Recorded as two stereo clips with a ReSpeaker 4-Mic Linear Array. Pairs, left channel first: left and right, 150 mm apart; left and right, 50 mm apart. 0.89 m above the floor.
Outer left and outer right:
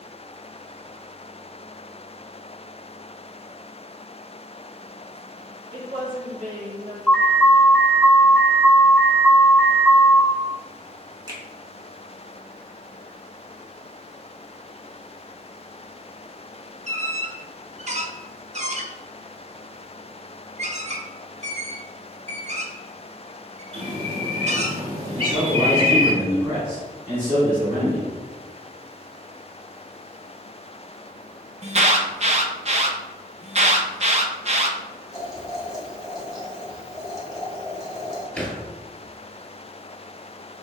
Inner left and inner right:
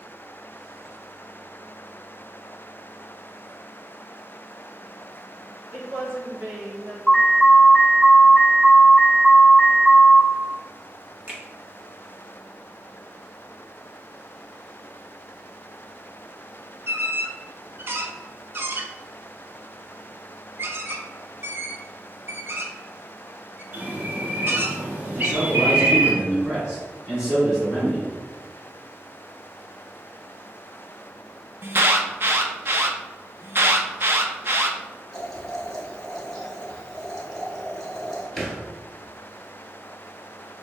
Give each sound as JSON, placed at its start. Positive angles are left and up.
{"t": 5.7, "sound": "a woman speaking", "side_deg": -50, "distance_m": 1.1}
{"t": 7.1, "sound": "an alarm", "side_deg": 10, "distance_m": 1.8}
{"t": 11.3, "sound": "a finger snap", "side_deg": -25, "distance_m": 1.1}
{"t": 16.9, "sound": "a squeak", "side_deg": -50, "distance_m": 0.6}
{"t": 23.7, "sound": "a bird", "side_deg": -40, "distance_m": 1.3}
{"t": 25.1, "sound": "a man speaking", "side_deg": -10, "distance_m": 1.9}
{"t": 31.6, "sound": "an alarm", "side_deg": -50, "distance_m": 0.5}
{"t": 35.1, "sound": "boiling", "side_deg": 0, "distance_m": 1.9}
{"t": 38.4, "sound": "a thud", "side_deg": 5, "distance_m": 1.0}